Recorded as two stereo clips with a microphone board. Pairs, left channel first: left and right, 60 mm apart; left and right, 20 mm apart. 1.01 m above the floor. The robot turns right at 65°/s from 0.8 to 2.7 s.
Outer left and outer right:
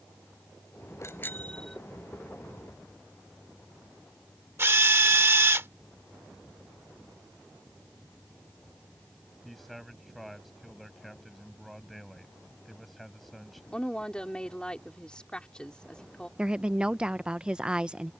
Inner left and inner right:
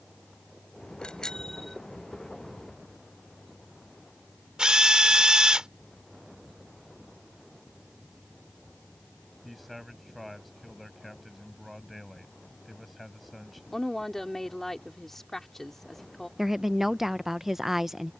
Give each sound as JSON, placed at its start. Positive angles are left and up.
{"t": 1.0, "sound": "a bicycle bell", "azimuth_deg": 130}
{"t": 4.6, "sound": "a drill", "side_deg": -45}
{"t": 9.4, "sound": "a man speaking", "side_deg": 0}
{"t": 13.7, "sound": "a woman speaking", "side_deg": 15}
{"t": 16.4, "sound": "a woman speaking", "side_deg": -15}